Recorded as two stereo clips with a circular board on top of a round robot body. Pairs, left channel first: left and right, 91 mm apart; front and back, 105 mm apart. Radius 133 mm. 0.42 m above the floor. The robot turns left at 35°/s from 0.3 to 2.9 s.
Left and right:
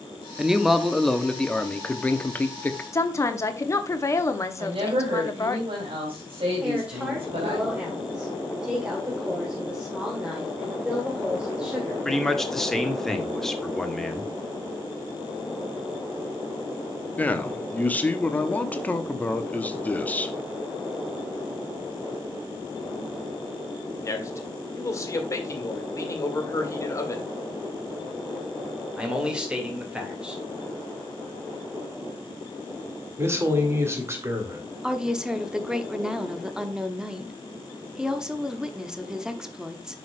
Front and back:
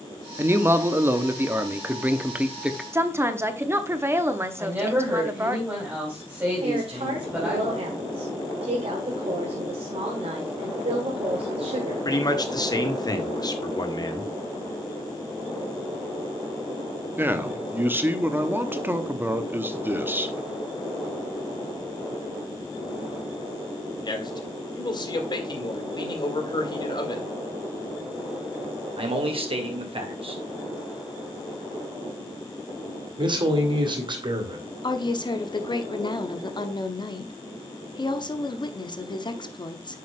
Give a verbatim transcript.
A new model alone of the army could bring complete victory. Sometimes I could not prevail on myself to enter my laboratory. Anyone else say they these are things, but I... yellow apples. Take out the cores with a small knife and fill the holes with sugar. Pretty much the same thing, whispered one man. Now, you see, what I want to talk about is this. Next, you will see a baking woman leaning over her heated oven. I'm only stating the facts. Miscellaneous experiment. Argius heard of the great renown of the unknown knight. He also was witness of his exploits.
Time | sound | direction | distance
0.4 | a man speaking | 165° right | 1.0 m
2.9 | a woman speaking | 125° left | 1.1 m
4.6 | a woman speaking | 110° right | 3 m
6.6 | a woman speaking | 170° right | 1.7 m
12.1 | a man speaking | 5° left | 1.6 m
17.2 | a man speaking | 140° left | 1.1 m
24.0 | a man speaking | 35° left | 2 m
29.0 | a man speaking | 170° right | 2 m
33.2 | a man speaking | 145° right | 2 m
34.8 | a woman speaking | 10° right | 1.1 m